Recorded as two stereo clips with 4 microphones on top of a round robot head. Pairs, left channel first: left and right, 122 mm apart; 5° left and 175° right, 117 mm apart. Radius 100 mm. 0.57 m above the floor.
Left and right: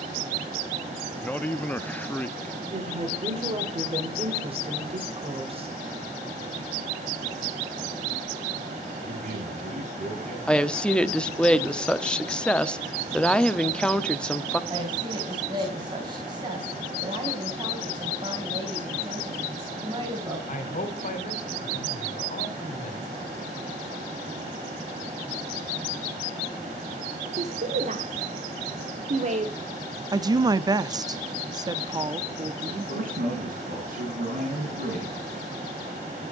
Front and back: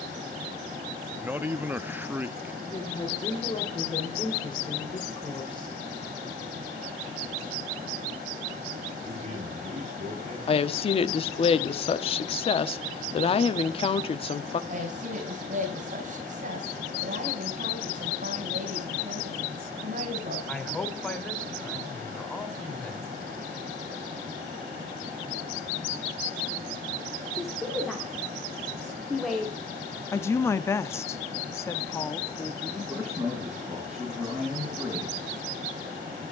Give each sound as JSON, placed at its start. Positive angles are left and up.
{"t": 1.2, "sound": "a man speaking", "azimuth_deg": 140, "distance_m": 0.6}
{"t": 2.7, "sound": "a woman speaking", "azimuth_deg": -50, "distance_m": 3.0}
{"t": 9.0, "sound": "a man speaking", "azimuth_deg": -125, "distance_m": 8.0}
{"t": 10.5, "sound": "a woman speaking", "azimuth_deg": 10, "distance_m": 1.1}
{"t": 14.7, "sound": "a woman speaking", "azimuth_deg": -150, "distance_m": 4.0}
{"t": 20.5, "sound": "a man speaking", "azimuth_deg": 85, "distance_m": 3.0}
{"t": 27.3, "sound": "a woman speaking", "azimuth_deg": -85, "distance_m": 1.8}
{"t": 30.1, "sound": "a woman speaking", "azimuth_deg": -50, "distance_m": 0.8}
{"t": 32.7, "sound": "a man speaking", "azimuth_deg": -95, "distance_m": 6.5}